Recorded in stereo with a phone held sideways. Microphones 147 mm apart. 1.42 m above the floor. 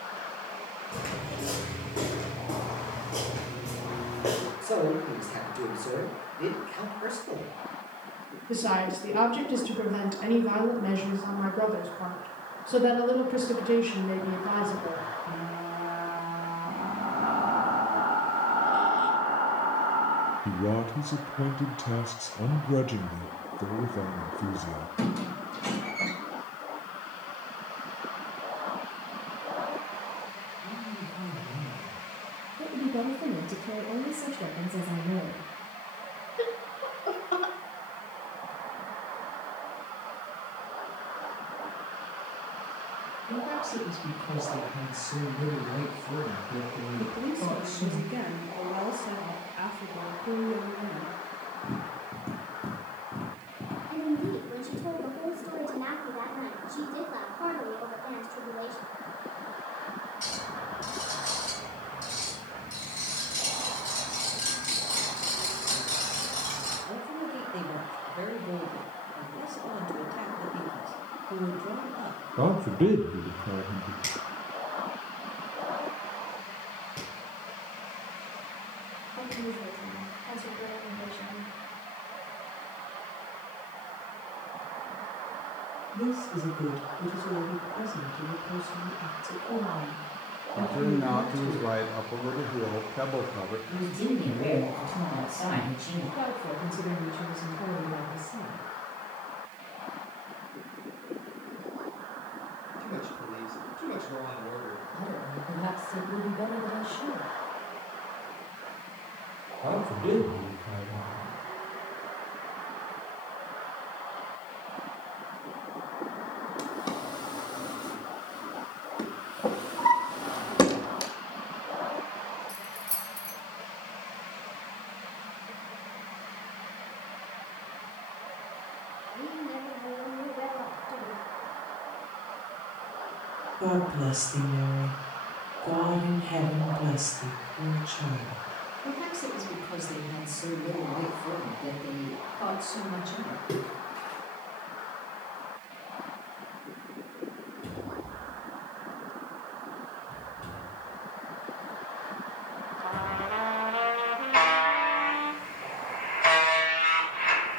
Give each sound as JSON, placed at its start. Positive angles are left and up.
{"t": 0.9, "sound": "footsteps", "side_deg": 70, "distance_m": 5.5}
{"t": 4.6, "sound": "a man speaking", "side_deg": -75, "distance_m": 3.5}
{"t": 8.5, "sound": "a woman speaking", "side_deg": -65, "distance_m": 2.5}
{"t": 15.3, "sound": "frying", "side_deg": -75, "distance_m": 3.5}
{"t": 20.4, "sound": "a man speaking", "side_deg": 50, "distance_m": 0.5}
{"t": 25.0, "sound": "a squeak", "side_deg": 20, "distance_m": 3.0}
{"t": 30.6, "sound": "a man speaking", "side_deg": 65, "distance_m": 5.5}
{"t": 32.6, "sound": "a woman speaking", "side_deg": -55, "distance_m": 1.5}
{"t": 36.4, "sound": "laughter", "side_deg": 60, "distance_m": 1.4}
{"t": 43.3, "sound": "a woman speaking", "side_deg": 40, "distance_m": 5.0}
{"t": 47.0, "sound": "a woman speaking", "side_deg": -70, "distance_m": 2.0}
{"t": 51.6, "sound": "tapping", "side_deg": 5, "distance_m": 1.9}
{"t": 53.9, "sound": "a woman speaking", "side_deg": -20, "distance_m": 3.0}
{"t": 60.2, "sound": "a clink", "side_deg": 60, "distance_m": 5.5}
{"t": 66.9, "sound": "a woman speaking", "side_deg": -55, "distance_m": 2.0}
{"t": 72.4, "sound": "a man speaking", "side_deg": -55, "distance_m": 0.9}
{"t": 74.0, "sound": "a finger snap", "side_deg": 65, "distance_m": 5.0}
{"t": 79.2, "sound": "a woman speaking", "side_deg": 50, "distance_m": 4.5}
{"t": 85.9, "sound": "a woman speaking", "side_deg": 50, "distance_m": 5.0}
{"t": 90.6, "sound": "a man speaking", "side_deg": 0, "distance_m": 0.9}
{"t": 93.7, "sound": "a man speaking", "side_deg": 70, "distance_m": 3.5}
{"t": 96.2, "sound": "a woman speaking", "side_deg": 70, "distance_m": 1.8}
{"t": 102.8, "sound": "a woman speaking", "side_deg": 85, "distance_m": 4.0}
{"t": 104.9, "sound": "a woman speaking", "side_deg": 45, "distance_m": 5.5}
{"t": 109.6, "sound": "a man speaking", "side_deg": -60, "distance_m": 3.5}
{"t": 116.6, "sound": "a drawer", "side_deg": 30, "distance_m": 1.0}
{"t": 122.5, "sound": "keys jangling", "side_deg": -25, "distance_m": 1.6}
{"t": 129.1, "sound": "a woman speaking", "side_deg": 25, "distance_m": 2.5}
{"t": 133.6, "sound": "a woman speaking", "side_deg": -75, "distance_m": 4.0}
{"t": 138.8, "sound": "a woman speaking", "side_deg": 35, "distance_m": 4.5}
{"t": 143.5, "sound": "a splash", "side_deg": 30, "distance_m": 3.5}
{"t": 147.6, "sound": "a cupboard door", "side_deg": 60, "distance_m": 5.0}
{"t": 152.8, "sound": "a trumpet", "side_deg": -45, "distance_m": 0.9}
{"t": 154.3, "sound": "a buzzer", "side_deg": 85, "distance_m": 6.0}